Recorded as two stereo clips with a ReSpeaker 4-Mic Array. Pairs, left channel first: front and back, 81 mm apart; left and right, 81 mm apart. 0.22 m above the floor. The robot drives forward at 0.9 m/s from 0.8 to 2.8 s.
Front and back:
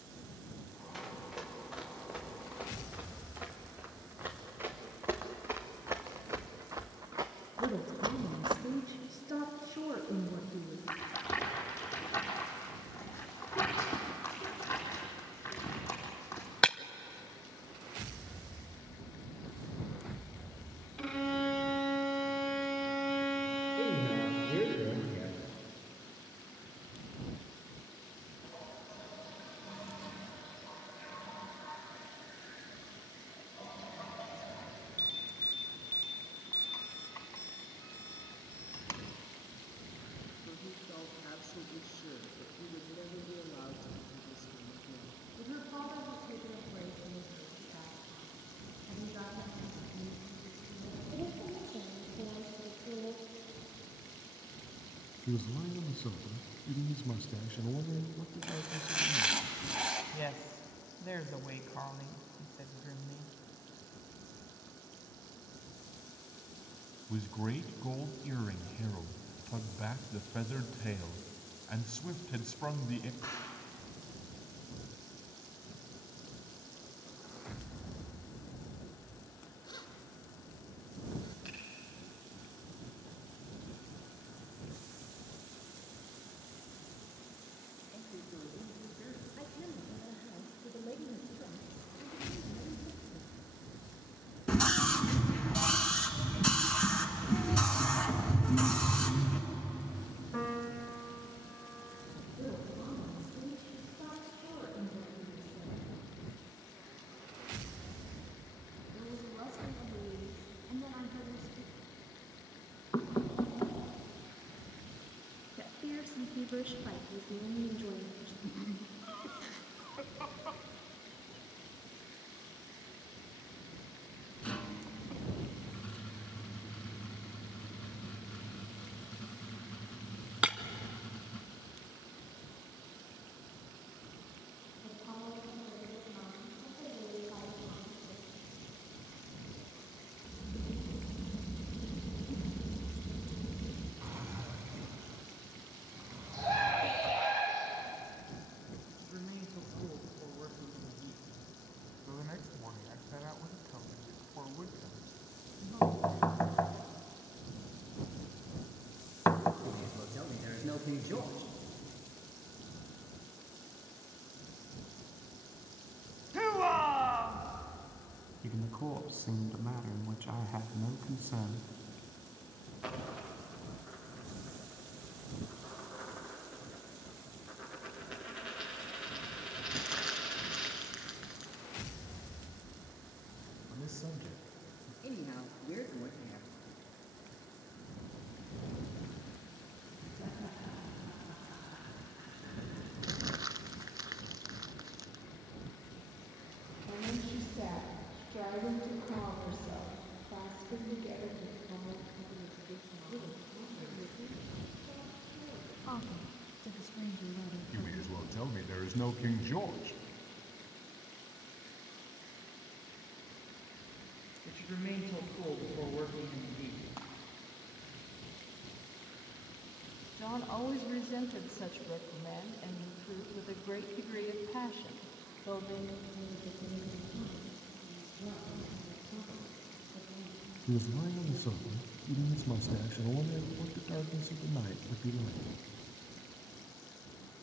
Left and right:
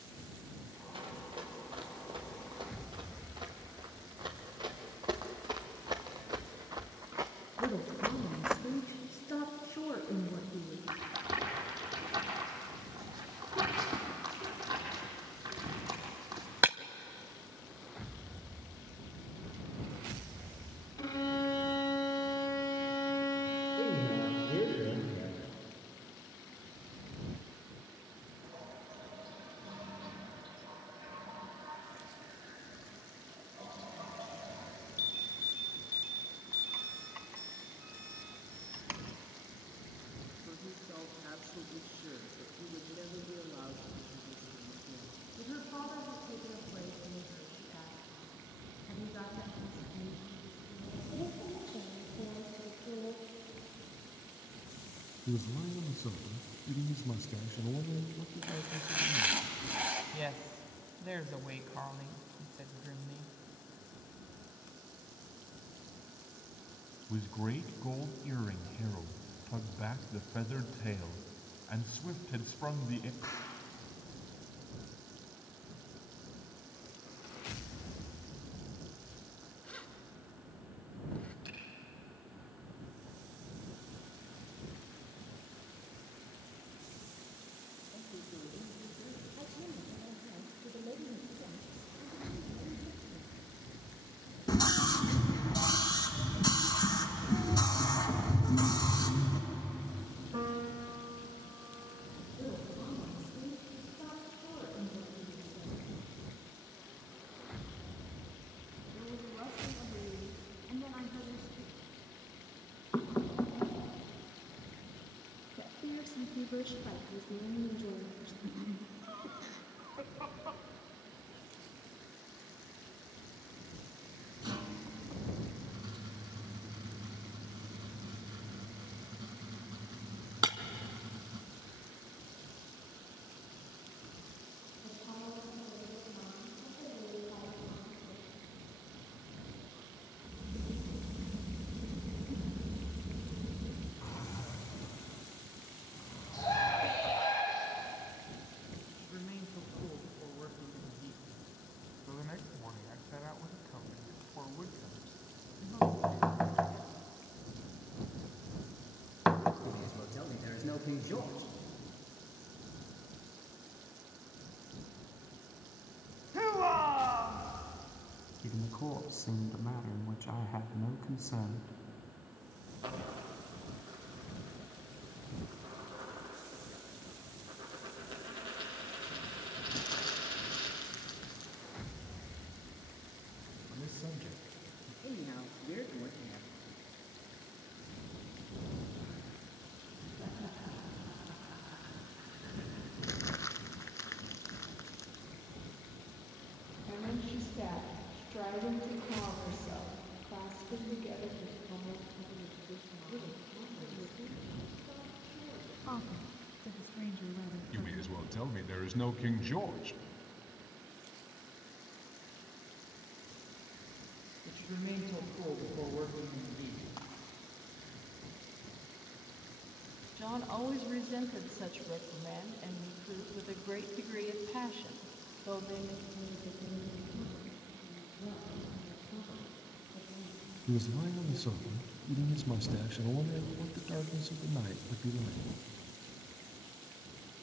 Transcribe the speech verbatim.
Little Tommy and Scooch stopped short in what he would do. He felt absolutely sure that he would never be allowed to enter this room again. Would her father have taken a break when he heard the action? Had he gotten a piece of meat for this girl? If the Cherry forms to the pool. He was lying on the sofa, eating his mustache, and wondering what the guy was doing. Yes, there's the way, Carly, he said grimly. With great gold earring, Harold tugged back the feathered tail, and Swift had sprung the air. I turned up in my house with a lady who jumped and became very tipsy. Some feverish fight was the only enjoyment. The tall and decorated mountain kept the lady by the conversation. Set out with a company of four woodcutters. You may as well tell me there is no King George. Even the corpse seemed a matter in which I had no concern. Subject. Anyhow, we're going to have and then she sat, striving to calm herself, clasping together her pummeled Uncle, said the stranger rather. You may as well tell me there is no King George. It should remain till cool before working in the heat. John always resented such reprimand and reproved with a great degree of passion, though they maintained that they were common. He was lying on the sofa, eating his mustache and wondering what the darkness of the night would be like.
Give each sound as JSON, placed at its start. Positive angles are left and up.
{"t": 0.9, "sound": "running footsteps", "azimuth_deg": -90, "distance_m": 5.0}
{"t": 7.6, "sound": "a woman speaking", "azimuth_deg": 145, "distance_m": 3.5}
{"t": 10.9, "sound": "a rattle", "azimuth_deg": -60, "distance_m": 4.5}
{"t": 16.6, "sound": "breaking glass", "azimuth_deg": -60, "distance_m": 0.6}
{"t": 21.0, "sound": "a violin", "azimuth_deg": 85, "distance_m": 2.0}
{"t": 23.8, "sound": "a man speaking", "azimuth_deg": 70, "distance_m": 3.0}
{"t": 28.4, "sound": "a toilet flushing", "azimuth_deg": -85, "distance_m": 8.5}
{"t": 35.0, "sound": "an alarm", "azimuth_deg": -40, "distance_m": 1.8}
{"t": 40.5, "sound": "a woman speaking", "azimuth_deg": -30, "distance_m": 2.0}
{"t": 45.4, "sound": "a woman speaking", "azimuth_deg": 150, "distance_m": 3.5}
{"t": 51.1, "sound": "a woman speaking", "azimuth_deg": 130, "distance_m": 5.5}
{"t": 55.3, "sound": "a man speaking", "azimuth_deg": 65, "distance_m": 1.3}
{"t": 58.4, "sound": "chopping", "azimuth_deg": -125, "distance_m": 1.7}
{"t": 60.1, "sound": "a woman speaking", "azimuth_deg": -20, "distance_m": 1.3}
{"t": 67.1, "sound": "a man speaking", "azimuth_deg": 60, "distance_m": 1.2}
{"t": 73.2, "sound": "a gunshot", "azimuth_deg": 50, "distance_m": 2.5}
{"t": 79.6, "sound": "keys jangling", "azimuth_deg": 20, "distance_m": 2.0}
{"t": 81.5, "sound": "a finger snap", "azimuth_deg": -110, "distance_m": 9.0}
{"t": 87.8, "sound": "a man speaking", "azimuth_deg": 85, "distance_m": 4.0}
{"t": 89.4, "sound": "a woman speaking", "azimuth_deg": -75, "distance_m": 3.5}
{"t": 94.5, "sound": "a scream", "azimuth_deg": 75, "distance_m": 2.5}
{"t": 100.3, "sound": "a piano", "azimuth_deg": -90, "distance_m": 8.0}
{"t": 102.4, "sound": "a woman speaking", "azimuth_deg": 150, "distance_m": 7.5}
{"t": 108.9, "sound": "a woman speaking", "azimuth_deg": -165, "distance_m": 1.4}
{"t": 112.9, "sound": "knocking", "azimuth_deg": 40, "distance_m": 1.6}
{"t": 115.6, "sound": "a woman speaking", "azimuth_deg": 110, "distance_m": 2.5}
{"t": 118.4, "sound": "laughter", "azimuth_deg": -95, "distance_m": 1.6}
{"t": 124.4, "sound": "a rattle", "azimuth_deg": -75, "distance_m": 1.8}
{"t": 130.4, "sound": "breaking glass", "azimuth_deg": -105, "distance_m": 1.2}
{"t": 134.8, "sound": "a woman speaking", "azimuth_deg": 90, "distance_m": 7.5}
{"t": 140.2, "sound": "a crack", "azimuth_deg": -60, "distance_m": 3.5}
{"t": 144.0, "sound": "a drawer", "azimuth_deg": 130, "distance_m": 1.1}
{"t": 146.3, "sound": "a scream", "azimuth_deg": 135, "distance_m": 9.0}
{"t": 148.9, "sound": "a man speaking", "azimuth_deg": 150, "distance_m": 3.0}
{"t": 152.1, "sound": "a man speaking", "azimuth_deg": 150, "distance_m": 1.2}
{"t": 155.8, "sound": "knocking", "azimuth_deg": 10, "distance_m": 0.7}
{"t": 159.6, "sound": "a man speaking", "azimuth_deg": 135, "distance_m": 3.0}
{"t": 166.3, "sound": "a shout", "azimuth_deg": -105, "distance_m": 1.3}
{"t": 168.4, "sound": "a man speaking", "azimuth_deg": 125, "distance_m": 1.7}
{"t": 172.8, "sound": "a dropped coin", "azimuth_deg": -100, "distance_m": 7.5}
{"t": 179.7, "sound": "crumpling", "azimuth_deg": 100, "distance_m": 2.5}
{"t": 183.7, "sound": "a man speaking", "azimuth_deg": -150, "distance_m": 1.9}
{"t": 185.0, "sound": "a man speaking", "azimuth_deg": 55, "distance_m": 2.5}
{"t": 190.0, "sound": "laughter", "azimuth_deg": -140, "distance_m": 5.5}
{"t": 193.0, "sound": "crumpling", "azimuth_deg": 145, "distance_m": 0.5}
{"t": 196.9, "sound": "a woman speaking", "azimuth_deg": 175, "distance_m": 6.5}
{"t": 201.4, "sound": "a woman speaking", "azimuth_deg": 145, "distance_m": 2.5}
{"t": 203.1, "sound": "a woman speaking", "azimuth_deg": -155, "distance_m": 4.0}
{"t": 205.8, "sound": "a woman speaking", "azimuth_deg": 35, "distance_m": 1.5}
{"t": 207.7, "sound": "a man speaking", "azimuth_deg": 15, "distance_m": 1.2}
{"t": 214.4, "sound": "a man speaking", "azimuth_deg": -70, "distance_m": 4.0}
{"t": 217.0, "sound": "crushing", "azimuth_deg": 120, "distance_m": 3.0}
{"t": 220.2, "sound": "a woman speaking", "azimuth_deg": -30, "distance_m": 1.5}
{"t": 226.0, "sound": "a woman speaking", "azimuth_deg": 135, "distance_m": 5.0}
{"t": 230.7, "sound": "a man speaking", "azimuth_deg": -5, "distance_m": 1.3}